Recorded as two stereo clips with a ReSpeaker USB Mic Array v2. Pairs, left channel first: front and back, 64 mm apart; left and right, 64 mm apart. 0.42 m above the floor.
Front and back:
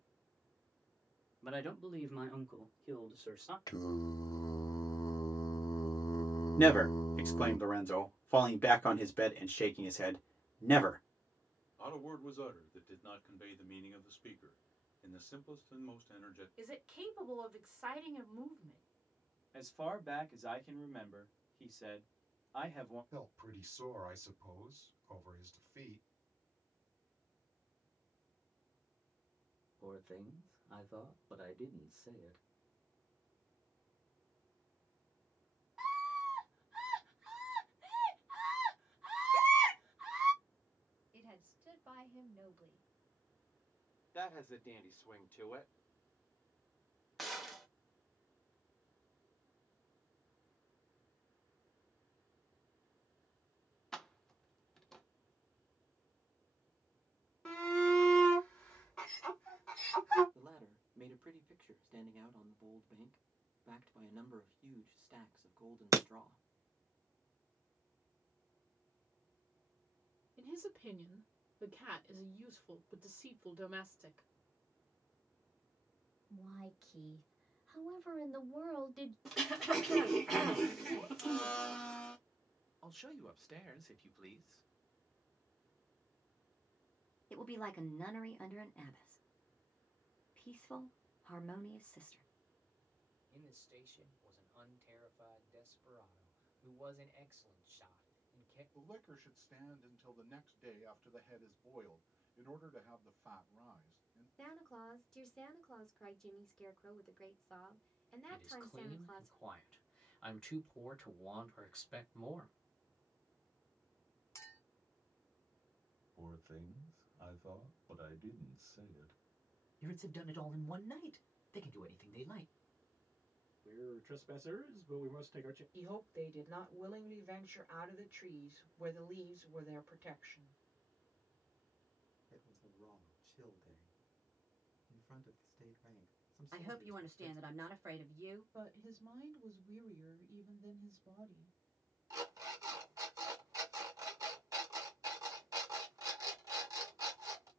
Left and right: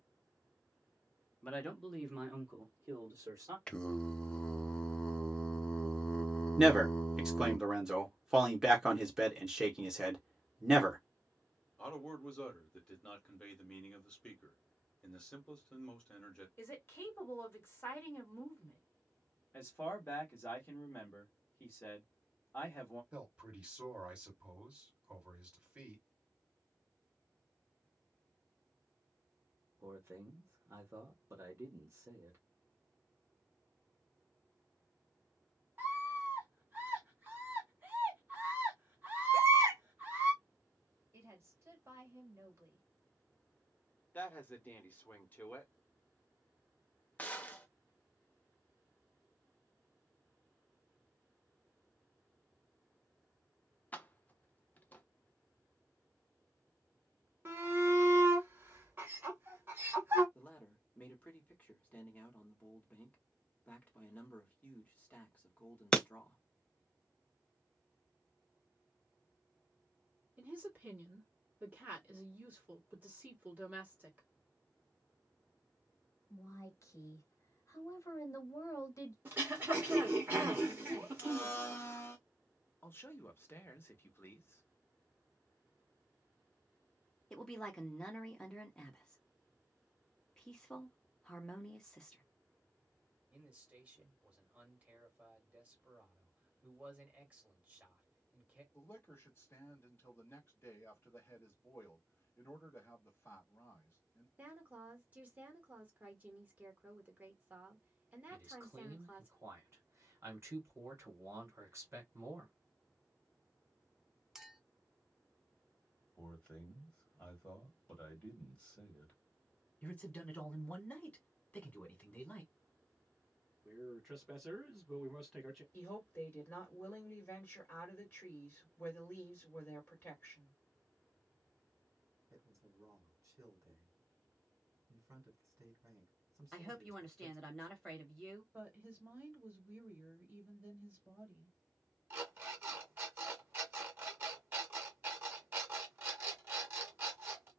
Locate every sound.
1.4 s a man speaking: 80° left, 1.0 m; by 3.6 s 95° right, 1.3 m
3.7 s singing: 15° left, 0.5 m
6.6 s a man speaking: 15° right, 0.8 m
11.8 s a man speaking: 30° left, 1.4 m
16.6 s a woman speaking: 115° left, 1.7 m
19.5 s a man speaking: 100° left, 1.3 m
23.1 s a man speaking: 155° right, 1.7 m
29.8 s a man speaking: 105° right, 0.9 m
35.8 s a scream: 110° right, 1.2 m
39.3 s a baby crying: 70° right, 0.8 m
41.1 s a woman speaking: 120° right, 1.4 m
44.1 s a woman speaking: 45° left, 1.0 m
47.2 s a gunshot: 95° left, 0.8 m
53.9 s keys jangling: 80° left, 0.5 m
57.5 s a shout: 70° right, 1.3 m
60.4 s a man speaking: 130° left, 1.2 m
65.9 s breaking glass: 165° left, 0.6 m
70.4 s a woman speaking: 130° right, 1.6 m
76.3 s a woman speaking: 90° left, 1.2 m
79.2 s throat clearing: 90° right, 1.4 m
81.2 s a blender: 70° left, 0.8 m
82.8 s a man speaking: 90° left, 0.8 m
87.3 s a woman speaking: 30° left, 0.8 m
93.3 s a man speaking: 150° right, 1.8 m
98.7 s a man speaking: 95° left, 1.4 m
104.4 s a woman speaking: 75° right, 1.2 m
108.3 s a man speaking: 75° right, 1.8 m
114.3 s a clink: 10° right, 0.7 m
116.2 s a man speaking: 155° left, 1.3 m
119.8 s a man speaking: 35° left, 1.7 m
123.7 s a man speaking: 175° left, 1.4 m
125.7 s a woman speaking: 130° left, 1.6 m
132.3 s a man speaking: 85° right, 1.8 m
136.5 s a woman speaking: 170° left, 1.3 m
138.5 s a woman speaking: 155° right, 1.5 m
142.1 s an alarm clock: 150° right, 1.3 m